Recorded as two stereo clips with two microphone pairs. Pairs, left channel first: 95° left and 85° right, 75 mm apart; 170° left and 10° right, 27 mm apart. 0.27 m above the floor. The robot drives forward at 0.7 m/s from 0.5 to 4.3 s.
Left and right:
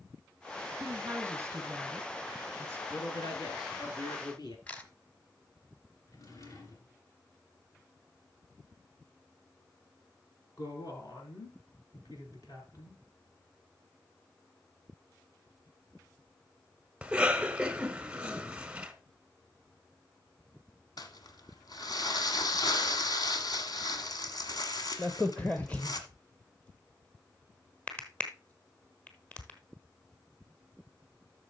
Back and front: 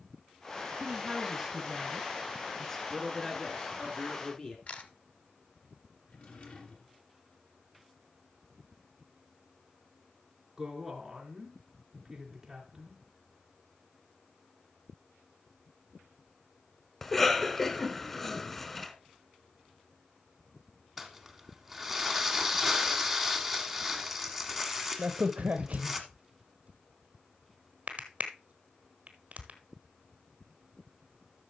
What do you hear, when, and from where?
0.8 s a woman speaking: 40° right, 1.6 m; by 2.8 s 130° right, 1.5 m
2.9 s a man speaking: 95° left, 2.5 m; by 4.6 s 115° left, 3 m
4.7 s a camera shutter: 160° left, 1.1 m
6.1 s a drawer: 135° left, 2.5 m
10.6 s a woman speaking: 70° left, 4 m
17.0 s a cough: 125° right, 1.2 m
21.0 s crumpling: 75° left, 1.4 m
25.0 s a crack: 25° left, 1.2 m